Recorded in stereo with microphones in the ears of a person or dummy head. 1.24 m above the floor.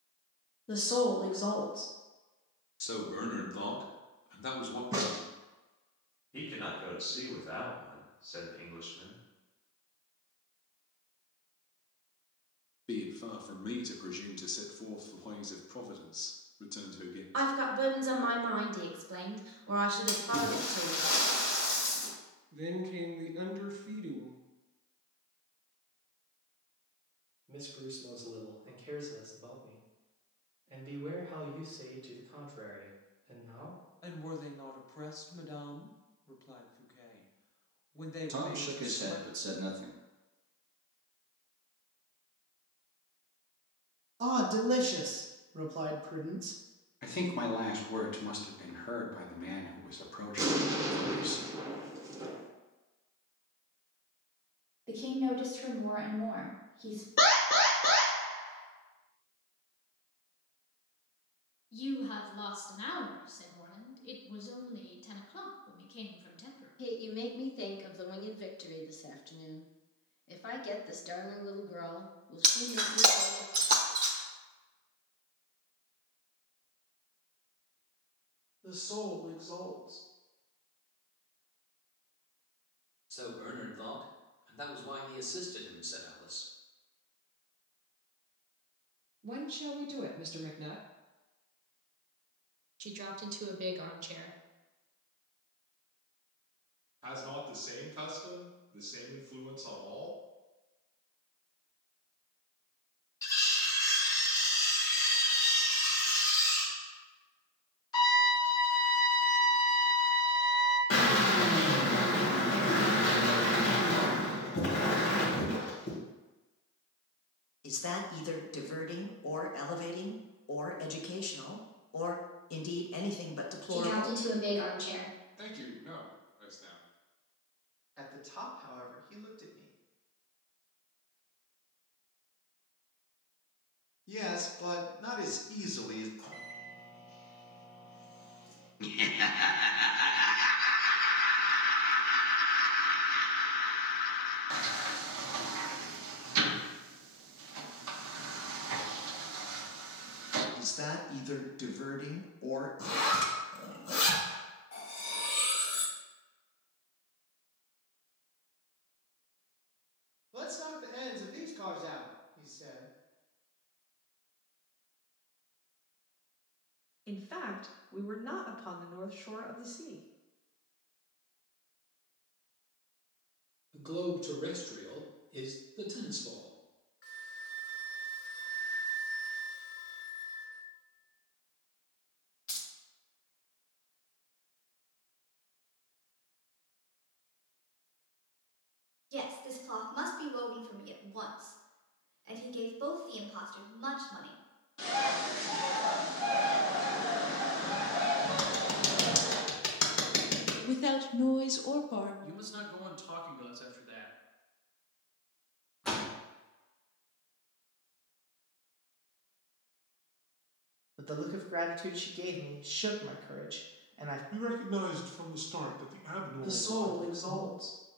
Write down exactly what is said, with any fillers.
The soul exalts. So Bernard thought, and that was what brought him. He cannot go to sea without one, said the Englishman. Be it far from me to presume to set forth the ways of Providence, returned Hugin. I've got burdens on my mind, he explained, or I should have followed it to you. Then came the underfeeding. Miss Bruce knows little and cares less about me. And beware how you say to the contrary. And now? And were they not oppressed, madame? Replied Fouquet. When they Tom shook his head but said nothing. Ah, delicious, replied Prudence. I think my last words must have been heard by the man who was approaching the The king noticed her more and more. He's... You have lost an hour, said Morland. It was only ten o'clock when we came from Templar. Kate, you make me think of the winged victory this afternoon. If I get this darling little girl, will she make me say... The soul exalts. So Bernard thought, and that was why he assisted him, said Alice. When shall we do it, Mister McNutt? She dropped into a big armchair. Has not the same custom, the same influence on all? Is that either diverting or elevating or educational or indeed anything but deplorable? She dropped into a big armchair. Thank you. No, I was down. At the top, however, he looked at me. Yes, but not as easily as... Is that either diverting or... Let's knock the ends of these cars out, he said. In fact, we were not upon the north shore of the sea. The globe terrestrial is the tennis ball. Yes, this cloth must be woven for me at once. And he gave both the impostors much money. Without noise or bark. You must not go on talking to us after that. But the look of gratitude she gave me shook my courage, and I... You recognized from the start that the abnormal... The soul exalts.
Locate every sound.
0.7 s a woman speaking: 20° left (ahead or behind), 0.7 m
2.8 s a man speaking: 60° left (ahead or behind), 0.9 m
4.9 s a crack: 20° right (ahead or behind), 0.6 m
6.3 s a man speaking: 10° left (ahead or behind), 1.7 m
12.9 s a man speaking: 25° left (ahead or behind), 0.6 m
17.3 s a woman speaking: 80° right, 1.1 m
20.1 s a splash: 60° left (ahead or behind), 1.1 m
22.5 s a woman speaking: 60° right (ahead or behind), 1.0 m
27.5 s a man speaking: 25° right (ahead or behind), 1.5 m
34.0 s a woman speaking: 20° left (ahead or behind), 0.8 m
38.3 s a man speaking: 60° right (ahead or behind), 0.6 m
44.2 s a man speaking: 40° right (ahead or behind), 0.5 m
47.0 s a man speaking: 40° left (ahead or behind), 0.9 m
50.4 s an explosion: 15° right (ahead or behind), 0.6 m
54.9 s a woman speaking: 15° right (ahead or behind), 1.3 m
57.2 s an alarm: 45° left (ahead or behind), 1.2 m
61.7 s a woman speaking: 40° left (ahead or behind), 1.2 m
66.8 s a woman speaking: 70° left (ahead or behind), 0.7 m
72.4 s breaking glass: 45° right (ahead or behind), 0.7 m
78.6 s a woman speaking: 10° right (ahead or behind), 1.8 m
83.1 s a man speaking: 30° left (ahead or behind), 1.6 m
89.2 s a woman speaking: 45° right (ahead or behind), 0.5 m
92.8 s a woman speaking: 40° right (ahead or behind), 0.8 m
97.0 s a man speaking: 25° right (ahead or behind), 1.7 m
103.2 s cutlery clinking: 20° left (ahead or behind), 0.7 m
107.9 s a trumpet: 30° left (ahead or behind), 0.8 m
110.9 s a drill: 50° left (ahead or behind), 1.5 m
117.6 s a woman speaking: 80° left, 1.0 m
123.7 s a woman speaking: 45° left (ahead or behind), 1.4 m
125.4 s a man speaking: 5° right (ahead or behind), 1.4 m
128.0 s a man speaking: 5° right (ahead or behind), 1.3 m
134.1 s a man speaking: 60° left (ahead or behind), 0.9 m
136.2 s a microwave: 45° left (ahead or behind), 1.5 m
138.8 s laughter: 55° left (ahead or behind), 0.5 m
144.5 s a sliding door: 75° right (ahead or behind), 0.5 m
150.6 s a woman speaking: 75° left (ahead or behind), 0.9 m
152.8 s a zipper: 65° left (ahead or behind), 1.2 m
154.7 s cutlery clinking: 30° left (ahead or behind), 0.7 m
160.3 s a man speaking: 30° right (ahead or behind), 1.3 m
167.1 s a woman speaking: 5° left (ahead or behind), 0.8 m
173.7 s a man speaking: 20° right (ahead or behind), 1.6 m
177.0 s a flute: 60° left (ahead or behind), 0.6 m
182.5 s keys jangling: 45° left (ahead or behind), 0.7 m
189.1 s a woman speaking: 75° right (ahead or behind), 1.1 m
194.8 s a bird: 25° left (ahead or behind), 1.9 m
198.4 s a clap: 80° left, 0.9 m
200.6 s a woman speaking: 65° left (ahead or behind), 0.6 m
202.2 s a man speaking: 80° right, 0.8 m
205.8 s a door slam: centre (ahead or behind), 0.9 m
211.0 s a man speaking: 25° right (ahead or behind), 0.7 m
214.3 s a man speaking: 30° right (ahead or behind), 0.7 m
216.4 s a woman speaking: 15° right (ahead or behind), 2.0 m